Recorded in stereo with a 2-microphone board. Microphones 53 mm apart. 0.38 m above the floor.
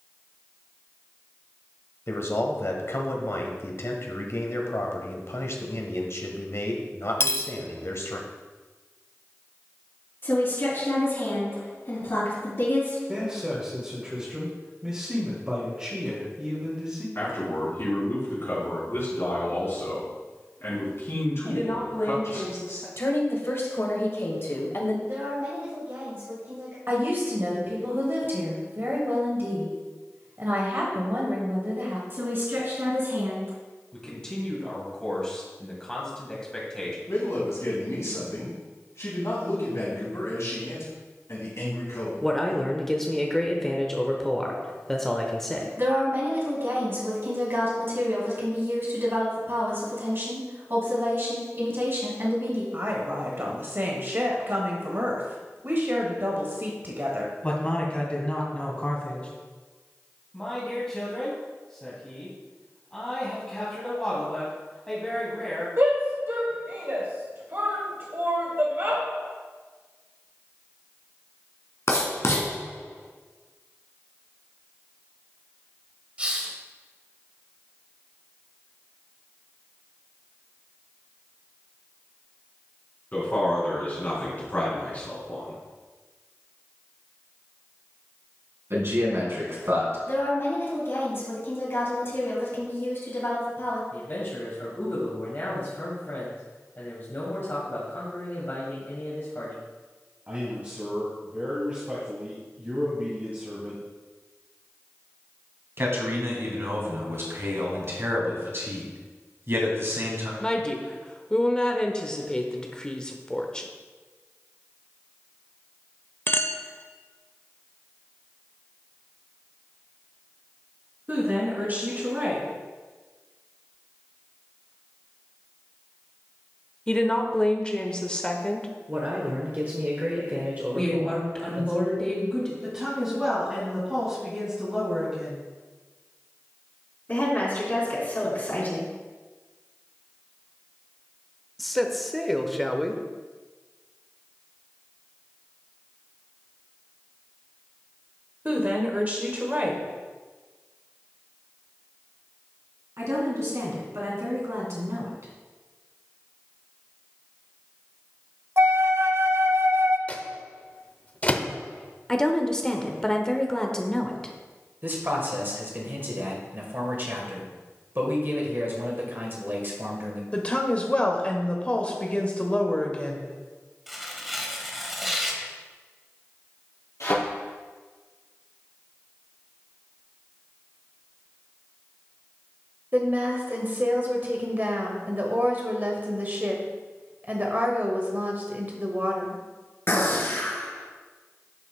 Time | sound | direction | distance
2.1 | a man speaking | 60° left (ahead or behind) | 1.4 m
7.2 | cutlery clinking | 50° left (ahead or behind) | 0.5 m
10.2 | a woman speaking | 50° left (ahead or behind) | 4 m
13.1 | a man speaking | 15° right (ahead or behind) | 2 m
17.1 | a man speaking | 50° left (ahead or behind) | 4.5 m
21.4 | a woman speaking | 65° left (ahead or behind) | 3.5 m
23.0 | a woman speaking | 50° left (ahead or behind) | 1.8 m
25.1 | a woman speaking | 55° right (ahead or behind) | 2 m
26.9 | a woman speaking | 45° right (ahead or behind) | 1.9 m
32.1 | a woman speaking | 45° right (ahead or behind) | 4 m
33.9 | a man speaking | 10° left (ahead or behind) | 2.5 m
37.1 | a man speaking | 65° left (ahead or behind) | 3.5 m
42.2 | a man speaking | 10° left (ahead or behind) | 0.9 m
45.8 | a woman speaking | 50° right (ahead or behind) | 3 m
52.7 | a woman speaking | 40° right (ahead or behind) | 1.3 m
57.4 | a man speaking | 25° left (ahead or behind) | 2 m
60.3 | a man speaking | 10° left (ahead or behind) | 2 m
65.8 | a shout | 45° right (ahead or behind) | 2.0 m
71.9 | writing | 60° left (ahead or behind) | 2 m
76.2 | a hiss | 20° right (ahead or behind) | 1.3 m
83.1 | a man speaking | 30° left (ahead or behind) | 3 m
88.7 | a man speaking | 55° right (ahead or behind) | 3 m
90.1 | a woman speaking | 50° left (ahead or behind) | 2.5 m
93.9 | a man speaking | 45° left (ahead or behind) | 2 m
100.3 | a man speaking | 35° right (ahead or behind) | 2.0 m
105.8 | a man speaking | 50° right (ahead or behind) | 2.5 m
110.4 | a woman speaking | 15° left (ahead or behind) | 0.8 m
116.3 | a clink | 45° left (ahead or behind) | 0.7 m
121.1 | a woman speaking | 35° right (ahead or behind) | 4 m
126.9 | a woman speaking | 20° left (ahead or behind) | 0.9 m
128.9 | a man speaking | 30° right (ahead or behind) | 1.4 m
130.7 | a woman speaking | 15° left (ahead or behind) | 3 m
132.6 | a woman speaking | 15° right (ahead or behind) | 3 m
137.1 | a woman speaking | 40° left (ahead or behind) | 3.5 m
141.6 | a man speaking | centre (ahead or behind) | 0.8 m
148.4 | a woman speaking | 30° right (ahead or behind) | 1.6 m
153.0 | a woman speaking | 60° right (ahead or behind) | 3 m
158.6 | a flute | 55° right (ahead or behind) | 0.6 m
160.1 | a microwave | 30° left (ahead or behind) | 0.7 m
162.1 | a woman speaking | 15° left (ahead or behind) | 0.9 m
164.8 | a man speaking | 40° right (ahead or behind) | 1.8 m
170.3 | a woman speaking | 25° left (ahead or behind) | 1.3 m
173.9 | tearing paper | 5° right (ahead or behind) | 1.3 m
177.0 | a thud | 75° left (ahead or behind) | 3.5 m
182.9 | a woman speaking | 35° right (ahead or behind) | 1.6 m
189.9 | a gunshot | 45° left (ahead or behind) | 1.7 m